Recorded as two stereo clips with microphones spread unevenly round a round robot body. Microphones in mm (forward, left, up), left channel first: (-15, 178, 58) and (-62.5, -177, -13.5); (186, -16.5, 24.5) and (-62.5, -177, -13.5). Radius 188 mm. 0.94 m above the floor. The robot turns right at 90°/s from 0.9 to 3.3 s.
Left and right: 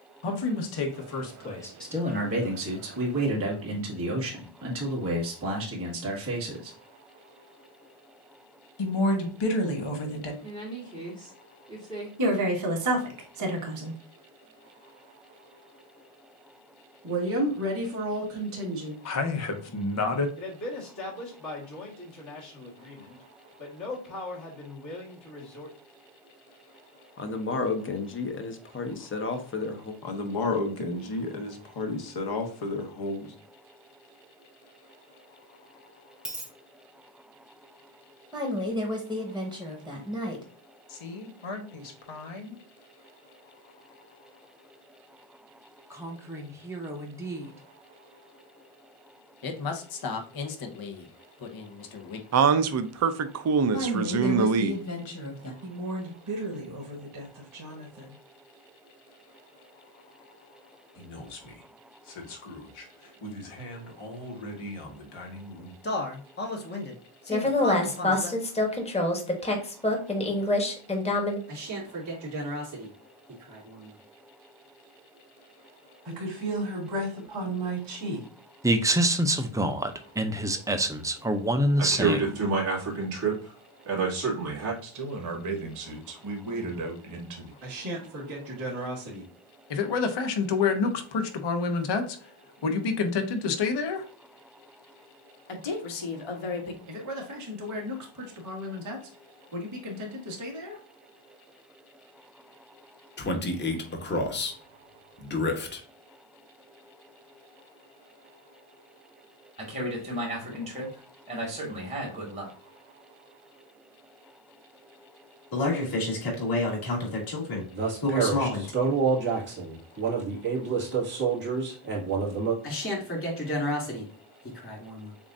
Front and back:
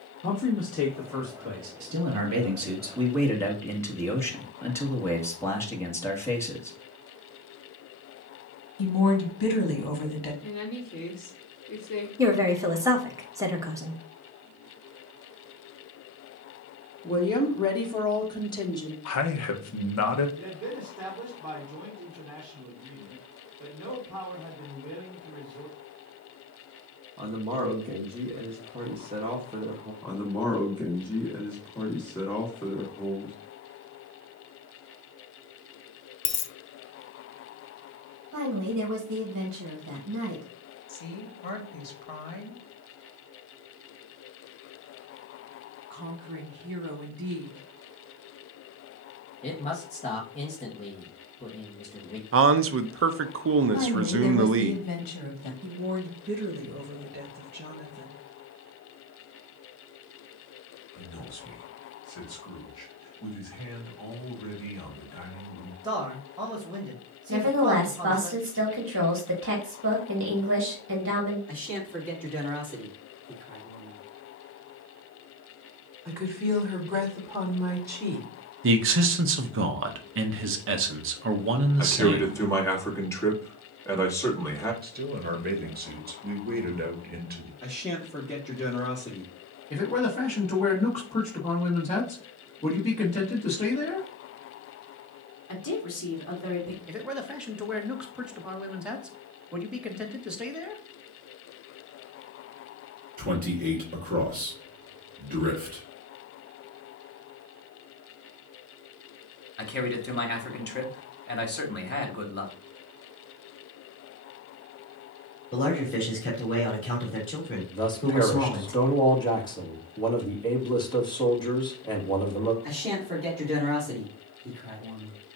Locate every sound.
0.2 s a man speaking: 105° left, 1.5 m; by 1.7 s 175° left, 1.5 m
1.8 s a man speaking: 175° left, 1.8 m; by 6.8 s 50° right, 1.8 m
8.8 s a woman speaking: 55° left, 1.3 m
10.4 s a woman speaking: 20° right, 1.3 m
12.2 s a woman speaking: 70° right, 1.5 m
17.0 s a woman speaking: 45° right, 1.8 m
19.1 s a man speaking: 40° left, 0.9 m
20.4 s a man speaking: 125° left, 1.7 m
27.2 s a man speaking: 145° left, 0.8 m
30.0 s a man speaking: 110° left, 1.3 m
36.2 s a dropped coin: straight ahead, 0.6 m
38.3 s a woman speaking: 175° left, 1.2 m
40.9 s a woman speaking: 65° left, 1.3 m
45.9 s a woman speaking: 165° right, 0.9 m
49.4 s a man speaking: 105° left, 1.0 m
52.3 s a man speaking: 120° right, 0.5 m
53.7 s a woman speaking: 30° left, 1.2 m
55.6 s a woman speaking: 100° right, 1.3 m
61.0 s a man speaking: 90° left, 1.5 m
65.8 s a man speaking: 145° left, 1.0 m
67.3 s a woman speaking: 160° left, 1.3 m
71.5 s a man speaking: 50° right, 2.5 m
76.0 s a woman speaking: 70° right, 3 m
78.6 s a man speaking: 165° right, 0.5 m
81.8 s a man speaking: 50° right, 2 m
84.8 s a man speaking: 100° right, 1.3 m
87.6 s a man speaking: 50° right, 1.7 m
89.7 s a man speaking: 105° left, 1.0 m
95.5 s a woman speaking: 90° left, 1.4 m
96.9 s a man speaking: 65° right, 1.5 m
103.2 s a man speaking: 145° left, 1.2 m
109.6 s a man speaking: 25° right, 1.8 m
115.5 s a man speaking: 110° left, 2.5 m
117.7 s a man speaking: 45° right, 1.8 m
122.6 s a man speaking: 140° left, 2.5 m